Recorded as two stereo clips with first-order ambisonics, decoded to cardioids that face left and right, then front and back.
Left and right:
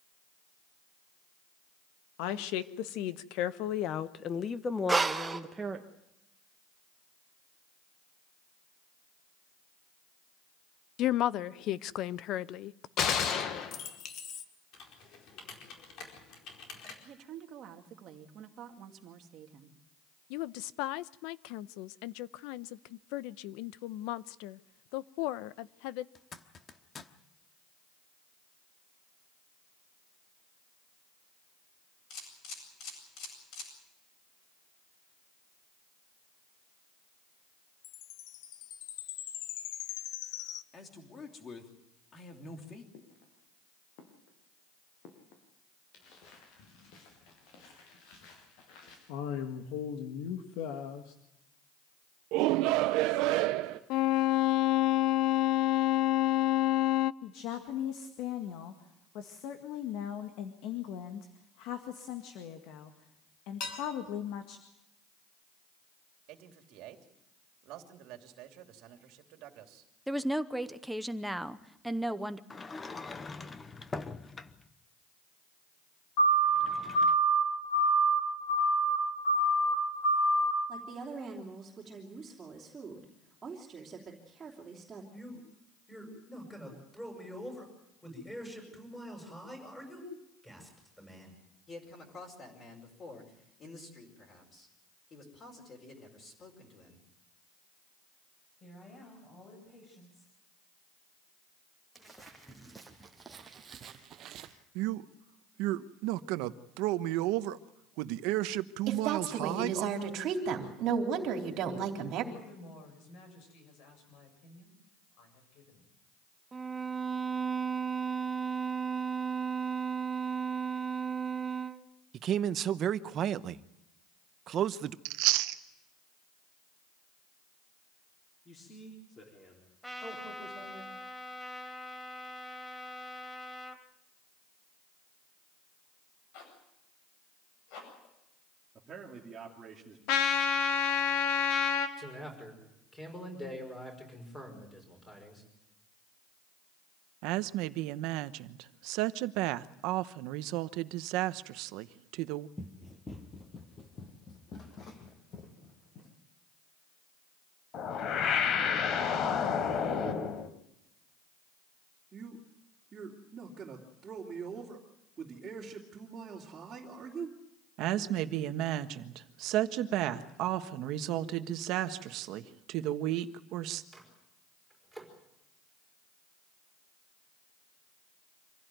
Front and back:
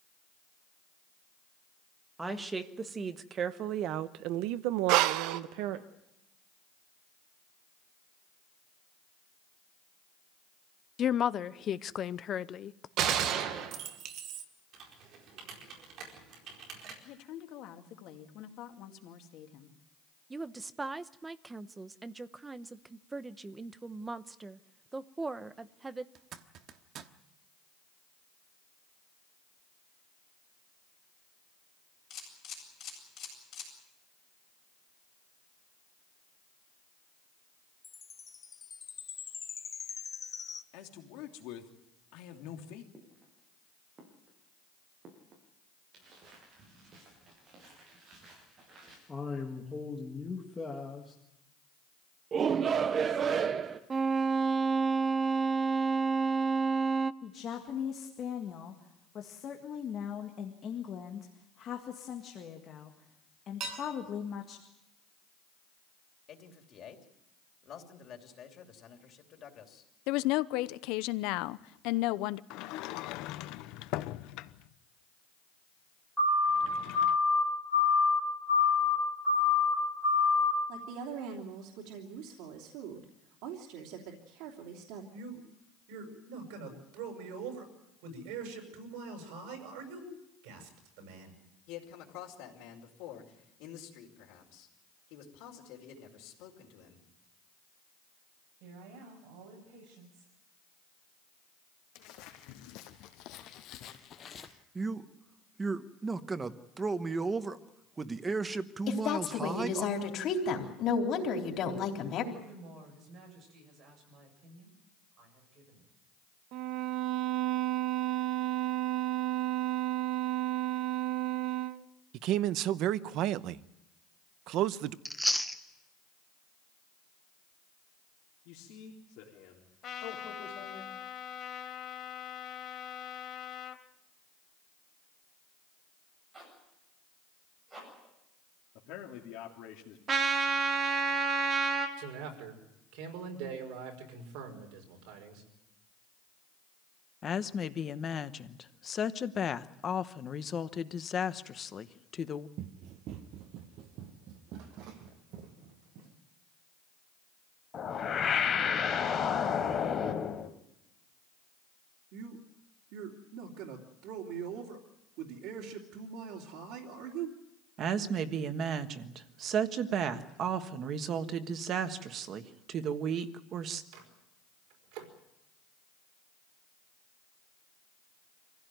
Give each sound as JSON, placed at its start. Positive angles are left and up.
{"t": 2.2, "sound": "a woman speaking", "azimuth_deg": 100, "distance_m": 1.6}
{"t": 4.9, "sound": "breathing", "azimuth_deg": -165, "distance_m": 0.8}
{"t": 11.0, "sound": "a woman speaking", "azimuth_deg": 55, "distance_m": 0.6}
{"t": 13.0, "sound": "a gunshot", "azimuth_deg": 140, "distance_m": 1.5}
{"t": 14.7, "sound": "typing on a keyboard", "azimuth_deg": 130, "distance_m": 4.5}
{"t": 17.1, "sound": "a woman speaking", "azimuth_deg": -40, "distance_m": 2.5}
{"t": 20.3, "sound": "a woman speaking", "azimuth_deg": 105, "distance_m": 0.7}
{"t": 26.1, "sound": "a zipper", "azimuth_deg": 145, "distance_m": 1.1}
{"t": 32.1, "sound": "a camera shutter", "azimuth_deg": 55, "distance_m": 8.5}
{"t": 37.8, "sound": "a chime", "azimuth_deg": 70, "distance_m": 0.9}
{"t": 40.7, "sound": "a man speaking", "azimuth_deg": 20, "distance_m": 3.0}
{"t": 42.9, "sound": "footsteps", "azimuth_deg": 100, "distance_m": 7.5}
{"t": 45.9, "sound": "footsteps", "azimuth_deg": 120, "distance_m": 8.5}
{"t": 49.1, "sound": "a man speaking", "azimuth_deg": 80, "distance_m": 1.8}
{"t": 52.3, "sound": "a shout", "azimuth_deg": -115, "distance_m": 0.6}
{"t": 53.9, "sound": "a violin", "azimuth_deg": 110, "distance_m": 0.5}
{"t": 57.2, "sound": "a woman speaking", "azimuth_deg": 60, "distance_m": 1.9}
{"t": 63.6, "sound": "dishes clattering", "azimuth_deg": 130, "distance_m": 6.0}
{"t": 66.3, "sound": "a man speaking", "azimuth_deg": -55, "distance_m": 3.0}
{"t": 70.1, "sound": "a woman speaking", "azimuth_deg": -5, "distance_m": 0.8}
{"t": 72.5, "sound": "a sliding door", "azimuth_deg": 15, "distance_m": 0.8}
{"t": 76.2, "sound": "a siren", "azimuth_deg": 90, "distance_m": 8.0}
{"t": 80.7, "sound": "a woman speaking", "azimuth_deg": -165, "distance_m": 3.0}
{"t": 85.1, "sound": "a man speaking", "azimuth_deg": 175, "distance_m": 7.5}
{"t": 91.7, "sound": "a man speaking", "azimuth_deg": 25, "distance_m": 4.5}
{"t": 98.6, "sound": "a woman speaking", "azimuth_deg": 155, "distance_m": 6.0}
{"t": 102.0, "sound": "footsteps", "azimuth_deg": 5, "distance_m": 4.0}
{"t": 104.8, "sound": "a man speaking", "azimuth_deg": -105, "distance_m": 1.0}
{"t": 108.9, "sound": "a woman speaking", "azimuth_deg": -50, "distance_m": 3.5}
{"t": 112.3, "sound": "a woman speaking", "azimuth_deg": 125, "distance_m": 8.0}
{"t": 116.5, "sound": "a violin", "azimuth_deg": -160, "distance_m": 0.8}
{"t": 122.1, "sound": "a man speaking", "azimuth_deg": -145, "distance_m": 0.7}
{"t": 125.0, "sound": "chewing", "azimuth_deg": -90, "distance_m": 0.9}
{"t": 128.4, "sound": "a man speaking", "azimuth_deg": 20, "distance_m": 4.0}
{"t": 129.8, "sound": "a trumpet", "azimuth_deg": 5, "distance_m": 1.3}
{"t": 136.3, "sound": "a zipper", "azimuth_deg": 105, "distance_m": 8.0}
{"t": 138.8, "sound": "a man speaking", "azimuth_deg": -25, "distance_m": 2.5}
{"t": 140.1, "sound": "a trumpet", "azimuth_deg": 115, "distance_m": 2.5}
{"t": 142.0, "sound": "a man speaking", "azimuth_deg": 170, "distance_m": 6.0}
{"t": 147.2, "sound": "a woman speaking", "azimuth_deg": -65, "distance_m": 0.9}
{"t": 152.6, "sound": "running footsteps", "azimuth_deg": 180, "distance_m": 1.7}
{"t": 157.7, "sound": "a whoosh", "azimuth_deg": 55, "distance_m": 1.6}
{"t": 162.1, "sound": "a man speaking", "azimuth_deg": -160, "distance_m": 3.0}
{"t": 167.8, "sound": "a woman speaking", "azimuth_deg": -125, "distance_m": 1.4}
{"t": 173.9, "sound": "a microwave", "azimuth_deg": -175, "distance_m": 4.5}